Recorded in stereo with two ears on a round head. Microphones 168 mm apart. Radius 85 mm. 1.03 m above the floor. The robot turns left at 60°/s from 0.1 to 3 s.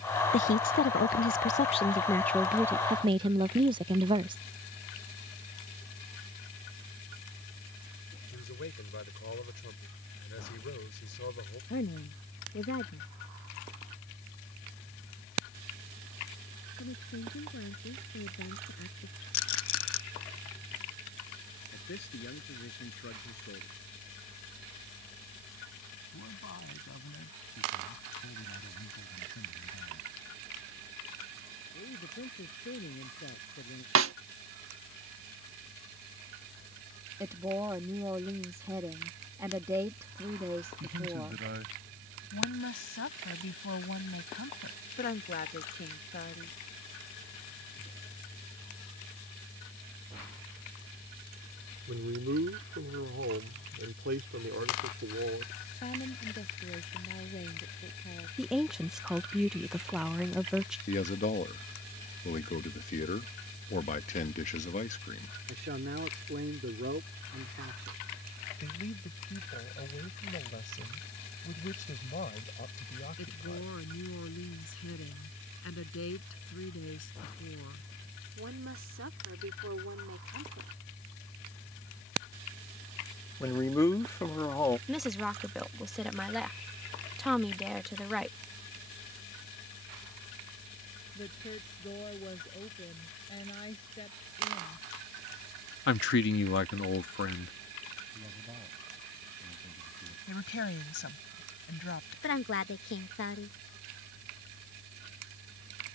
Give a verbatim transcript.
The heats that have opened his perceptions of natural beauty have made him love music and verse. He was awakened by the call of a trumpet, and as he rose, he saw the whole... Her name was Agnes. From exchanging glances, they advanced to active... At this, the young physician shrugged his shoulders. Goodbye, Governor, she said, holding out her wrinkled and trembling hand. Hey, the prince is pruning himself, said young... It bore a New Orleans heading, and a date three days before. I... One must suffer before one may comfort. But I'm glad they came, Fatty. When removed from her home and placed on the artificial wall, famine and desperation now reigned at Fort Carroll. The ancients called beauty the flowering of virtue. He has a dollar. Will he go to the theater or buy ten dishes of ice cream? I shall now explain the rope and hatchet. They lead the pupil away from the lesson with which his mind ought to be occupied. It bore a New Orleans heading and a date three days before. One must suffer before one may comfort. When removed from her home, Missus Rockerbilt will sit at my left, Tommy Dare to the right. The church door was open, and I stepped in. I'm treating you like an old friend. He has a dollar. They went into the theater. They were carrying something and dropped it. But I'm glad they came, Fatty.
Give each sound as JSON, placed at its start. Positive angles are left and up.
{"t": 0.3, "sound": "a woman speaking", "azimuth_deg": 125}
{"t": 8.3, "sound": "a man speaking", "side_deg": 70}
{"t": 11.7, "sound": "a woman speaking", "side_deg": 60}
{"t": 16.8, "sound": "a woman speaking", "side_deg": 80}
{"t": 19.3, "sound": "a rattle", "side_deg": 80}
{"t": 21.7, "sound": "a man speaking", "side_deg": 65}
{"t": 26.1, "sound": "a man speaking", "side_deg": 85}
{"t": 31.7, "sound": "a man speaking", "side_deg": 55}
{"t": 34.0, "sound": "a snare drum", "side_deg": -85}
{"t": 37.2, "sound": "a woman speaking", "side_deg": -15}
{"t": 40.8, "sound": "a man speaking", "side_deg": -55}
{"t": 42.3, "sound": "a woman speaking", "side_deg": 85}
{"t": 45.0, "sound": "a woman speaking", "side_deg": 50}
{"t": 51.9, "sound": "a man speaking", "side_deg": -70}
{"t": 55.8, "sound": "a woman speaking", "side_deg": 35}
{"t": 58.4, "sound": "a woman speaking", "side_deg": 0}
{"t": 60.9, "sound": "a man speaking", "side_deg": 40}
{"t": 65.5, "sound": "a man speaking", "side_deg": -55}
{"t": 68.6, "sound": "a man speaking", "side_deg": 40}
{"t": 73.2, "sound": "a woman speaking", "side_deg": 80}
{"t": 78.4, "sound": "a woman speaking", "side_deg": -80}
{"t": 83.4, "sound": "a man speaking", "side_deg": 15}
{"t": 84.9, "sound": "a woman speaking", "side_deg": 0}
{"t": 91.2, "sound": "a woman speaking", "side_deg": 25}
{"t": 95.9, "sound": "a man speaking", "side_deg": 65}
{"t": 98.2, "sound": "a man speaking", "side_deg": -20}
{"t": 100.3, "sound": "a woman speaking", "side_deg": 70}
{"t": 102.2, "sound": "a woman speaking", "side_deg": 70}